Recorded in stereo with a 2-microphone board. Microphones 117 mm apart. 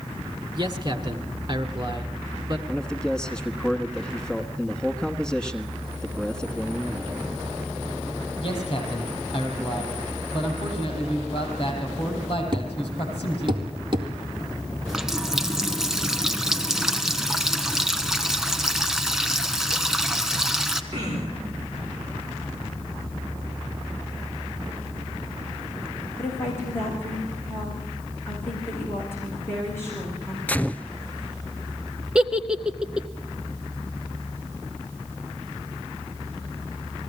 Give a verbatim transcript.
Yes, Captain, I replied, but one of the guests has recorded that he felt in the whole composition the breath of waning metal. Yes, Captain, I replied, but unfortunately we've brought back a horde of Leibniz whose proximity... But if I do that, well, I think that you ought to be very sure.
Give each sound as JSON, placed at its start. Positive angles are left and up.
{"t": 0.5, "sound": "a man speaking", "side_deg": -35, "distance_m": 1.5}
{"t": 2.7, "sound": "a man speaking", "side_deg": 5, "distance_m": 1.2}
{"t": 8.4, "sound": "a man speaking", "side_deg": 45, "distance_m": 5.5}
{"t": 12.5, "sound": "a thud", "side_deg": -40, "distance_m": 2.0}
{"t": 14.9, "sound": "a running tap", "side_deg": -5, "distance_m": 1.0}
{"t": 20.9, "sound": "throat clearing", "side_deg": -35, "distance_m": 9.0}
{"t": 26.2, "sound": "a woman speaking", "side_deg": 20, "distance_m": 9.0}
{"t": 30.5, "sound": "a gunshot", "side_deg": 15, "distance_m": 0.6}
{"t": 32.1, "sound": "a giggle", "side_deg": -10, "distance_m": 0.7}